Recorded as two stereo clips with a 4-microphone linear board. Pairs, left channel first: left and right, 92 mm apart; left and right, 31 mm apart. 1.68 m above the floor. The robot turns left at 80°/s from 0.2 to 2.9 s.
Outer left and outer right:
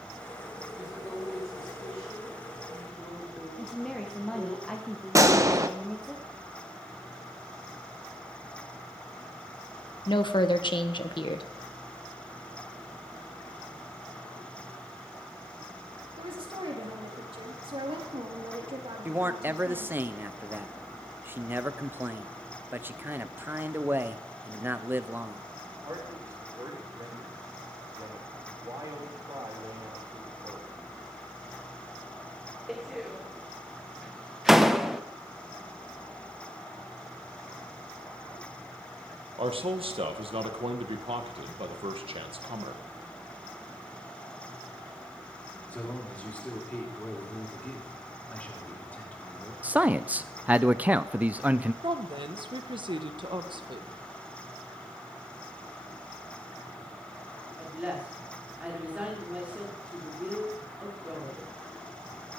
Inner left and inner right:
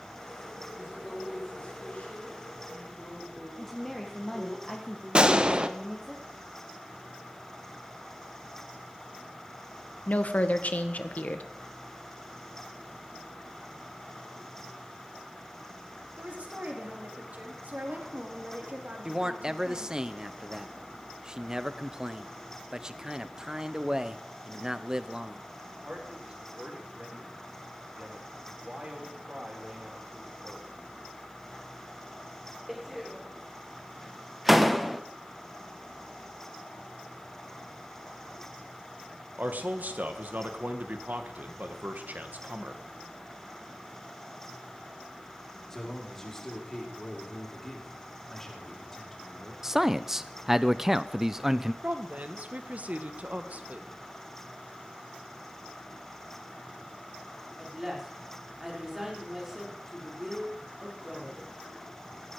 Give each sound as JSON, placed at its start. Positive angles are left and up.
{"t": 0.8, "sound": "a woman speaking", "azimuth_deg": -160, "distance_m": 8.5}
{"t": 3.6, "sound": "a woman speaking", "side_deg": 10, "distance_m": 1.9}
{"t": 5.2, "sound": "a gunshot", "side_deg": -35, "distance_m": 1.1}
{"t": 10.1, "sound": "a woman speaking", "side_deg": 60, "distance_m": 1.5}
{"t": 16.2, "sound": "a woman speaking", "side_deg": -70, "distance_m": 4.0}
{"t": 19.1, "sound": "a man speaking", "side_deg": -20, "distance_m": 1.0}
{"t": 25.8, "sound": "a man speaking", "side_deg": -40, "distance_m": 5.0}
{"t": 32.7, "sound": "a door slam", "side_deg": -5, "distance_m": 1.1}
{"t": 39.4, "sound": "a man speaking", "side_deg": -80, "distance_m": 1.8}
{"t": 45.7, "sound": "a man speaking", "side_deg": 15, "distance_m": 5.0}
{"t": 49.6, "sound": "a man speaking", "side_deg": -15, "distance_m": 0.5}
{"t": 51.8, "sound": "a woman speaking", "side_deg": -60, "distance_m": 1.5}
{"t": 57.6, "sound": "a woman speaking", "side_deg": -15, "distance_m": 5.5}